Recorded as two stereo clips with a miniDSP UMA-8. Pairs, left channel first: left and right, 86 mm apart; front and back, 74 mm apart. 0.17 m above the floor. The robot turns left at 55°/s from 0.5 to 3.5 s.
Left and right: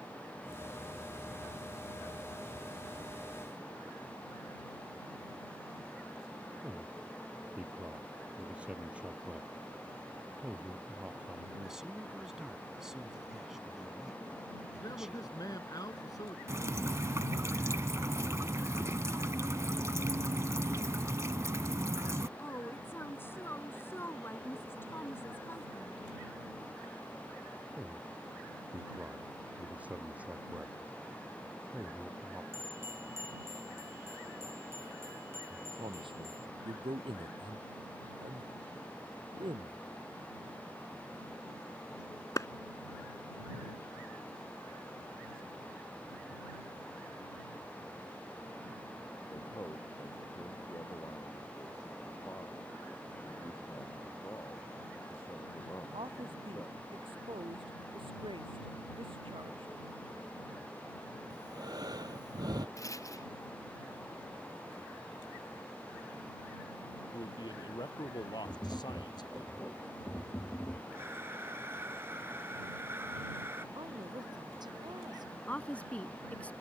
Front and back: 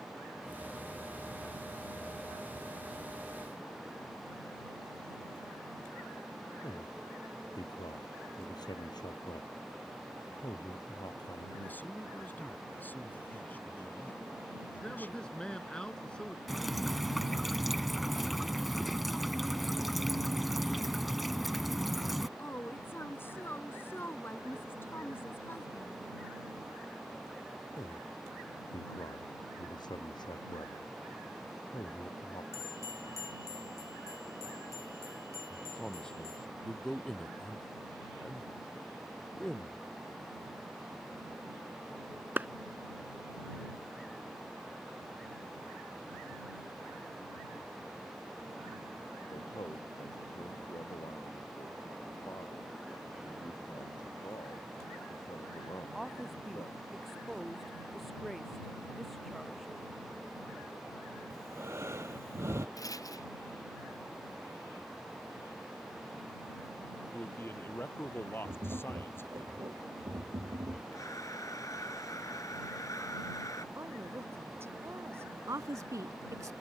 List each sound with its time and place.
6.6 s a man speaking: 15° right
11.5 s a man speaking: 15° right
14.8 s a man speaking: 75° left
16.5 s dripping: 90° right
22.4 s a woman speaking: 40° left
27.8 s a man speaking: 15° right
32.5 s a bell: 145° right
35.5 s a man speaking: 80° right
42.4 s a clap: 125° left
49.3 s a man speaking: 35° left
55.9 s a woman speaking: 90° right
61.3 s breathing: 125° right
62.8 s a rattle: 40° left
67.1 s a man speaking: 60° left
68.5 s tapping: 150° left
70.9 s breathing: 30° right
73.8 s a woman speaking: 125° right
75.5 s a woman speaking: 160° left